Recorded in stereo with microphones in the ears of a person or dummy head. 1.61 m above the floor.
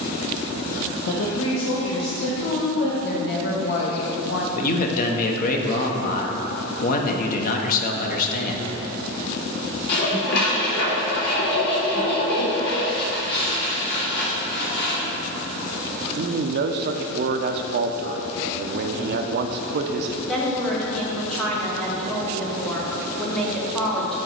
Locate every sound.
1.1 s a woman speaking: 80° left, 1.8 m
3.0 s a woman speaking: 55° left (ahead or behind), 1.2 m
4.5 s a man speaking: 45° left (ahead or behind), 1.0 m
9.9 s dishes clattering: 60° left (ahead or behind), 2.5 m
16.2 s a man speaking: 55° right (ahead or behind), 0.7 m
20.3 s a woman speaking: 5° left (ahead or behind), 1.7 m